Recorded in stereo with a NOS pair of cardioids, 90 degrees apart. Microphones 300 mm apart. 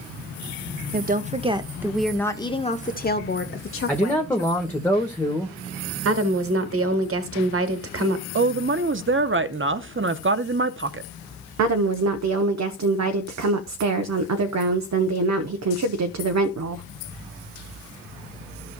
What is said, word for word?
Now don't forget that we are not eating off the tailboard of the chuck wagon. I do not belong to those who... Adam was not the only guest invited to come up. Oh, the money was there right enough, and I've got it in my pocket. Adam was not the only guest invited to come upstairs on other grounds than the amount he contributed to the rent roll.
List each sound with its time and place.
0.9 s a woman speaking: 30° right, 1.5 m; by 4.8 s 55° left, 2.5 m
3.9 s a man speaking: 5° left, 1.5 m
6.0 s a woman speaking: 50° right, 1.6 m
8.3 s a woman speaking: 45° right, 0.8 m
11.6 s a woman speaking: 65° right, 0.9 m